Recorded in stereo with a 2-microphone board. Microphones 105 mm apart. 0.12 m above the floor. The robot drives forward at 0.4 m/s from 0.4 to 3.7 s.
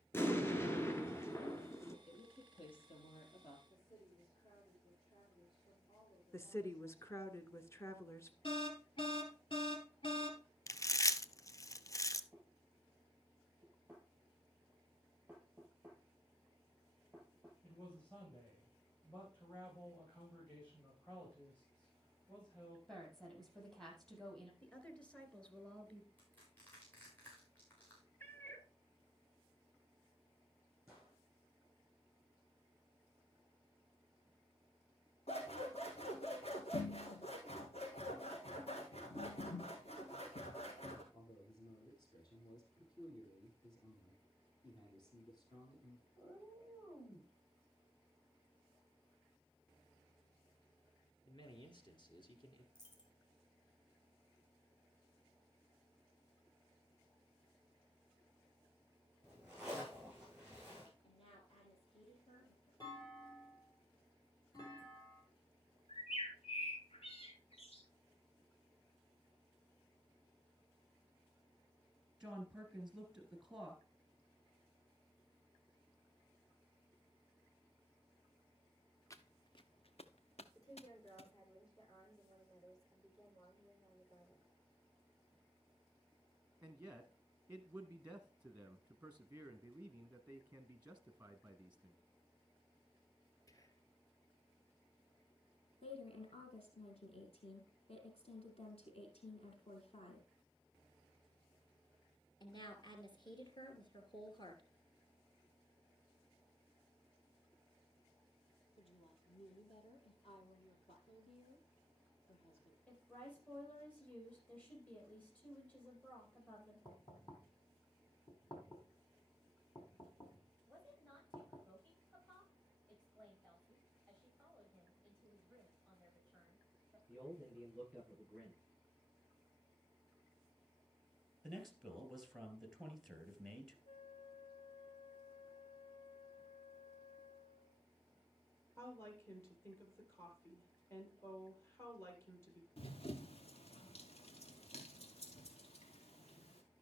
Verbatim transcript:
It took place somewhere about the city was crowded with travelers. It was a Sunday, but to rabble, a congregation of prelatists was held. Barrett said it was for the cats to go in. The other disciples will all be. Although his mode of expression was peculiarly his own, he had received a strong and in many instances, you can. And now, Alice Beautiful. John Perkins looked at the clock. The two young girls had linked their arms in one another's and began walking around the garden. And yet, it would be death to them to persevere in believing that they can be justified by these things. Later, in August nineteen eighteen, it extended them to eighteen and forty-five. And now Agnes hated her with her whole heart. Would you like me better if I were your butler, dear? Her husband. If rice boiler is used, there should be at least two inches of broth above them. Was it not too provoking, Papa? Exclaimed Elsie, as she followed him into his room on their return. The old Indian looked up with a grin. The next bill was from the twenty-third of May. How like him to think of the coffee, and oh, how like him to be...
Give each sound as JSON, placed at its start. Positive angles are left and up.
{"t": 0.1, "sound": "an explosion", "side_deg": 20, "distance_m": 1.6}
{"t": 2.1, "sound": "a woman speaking", "side_deg": 60, "distance_m": 3.0}
{"t": 3.7, "sound": "a woman speaking", "side_deg": 40, "distance_m": 5.0}
{"t": 6.3, "sound": "a woman speaking", "side_deg": 25, "distance_m": 1.2}
{"t": 8.4, "sound": "an alarm", "side_deg": 55, "distance_m": 1.8}
{"t": 10.7, "sound": "chewing", "side_deg": 30, "distance_m": 0.5}
{"t": 12.3, "sound": "knocking", "side_deg": -15, "distance_m": 4.0}
{"t": 17.6, "sound": "a man speaking", "side_deg": 10, "distance_m": 6.0}
{"t": 22.9, "sound": "a woman speaking", "side_deg": 5, "distance_m": 5.0}
{"t": 24.6, "sound": "a woman speaking", "side_deg": 10, "distance_m": 2.0}
{"t": 26.2, "sound": "crushing", "side_deg": 20, "distance_m": 6.0}
{"t": 28.2, "sound": "a cat meowing", "side_deg": 20, "distance_m": 1.2}
{"t": 30.9, "sound": "a gunshot", "side_deg": -10, "distance_m": 6.5}
{"t": 35.3, "sound": "scissors", "side_deg": 75, "distance_m": 3.5}
{"t": 41.1, "sound": "a man speaking", "side_deg": 40, "distance_m": 4.5}
{"t": 46.1, "sound": "a cat meowing", "side_deg": 10, "distance_m": 6.0}
{"t": 51.2, "sound": "a man speaking", "side_deg": 45, "distance_m": 2.5}
{"t": 52.8, "sound": "a dropped coin", "side_deg": 40, "distance_m": 1.4}
{"t": 59.2, "sound": "a zipper", "side_deg": -10, "distance_m": 7.5}
{"t": 61.0, "sound": "a woman speaking", "side_deg": 55, "distance_m": 3.5}
{"t": 62.8, "sound": "a clunk", "side_deg": 35, "distance_m": 4.0}
{"t": 65.9, "sound": "a bird", "side_deg": 70, "distance_m": 4.0}
{"t": 72.2, "sound": "a woman speaking", "side_deg": -5, "distance_m": 1.5}
{"t": 79.1, "sound": "footsteps", "side_deg": 30, "distance_m": 0.9}
{"t": 80.5, "sound": "a woman speaking", "side_deg": 30, "distance_m": 7.0}
{"t": 86.6, "sound": "a man speaking", "side_deg": -15, "distance_m": 1.2}
{"t": 93.5, "sound": "whispering", "side_deg": 30, "distance_m": 2.0}
{"t": 95.8, "sound": "a woman speaking", "side_deg": 70, "distance_m": 5.0}
{"t": 102.4, "sound": "a woman speaking", "side_deg": 45, "distance_m": 2.0}
{"t": 108.8, "sound": "a woman speaking", "side_deg": 65, "distance_m": 3.0}
{"t": 112.9, "sound": "a woman speaking", "side_deg": 15, "distance_m": 4.5}
{"t": 116.8, "sound": "knocking", "side_deg": 45, "distance_m": 2.5}
{"t": 120.7, "sound": "a woman speaking", "side_deg": 10, "distance_m": 8.0}
{"t": 127.1, "sound": "a man speaking", "side_deg": -5, "distance_m": 9.0}
{"t": 131.4, "sound": "a man speaking", "side_deg": 0, "distance_m": 2.5}
{"t": 133.8, "sound": "a flute", "side_deg": 75, "distance_m": 2.5}
{"t": 138.8, "sound": "a woman speaking", "side_deg": 25, "distance_m": 3.5}
{"t": 142.8, "sound": "running footsteps", "side_deg": 65, "distance_m": 1.1}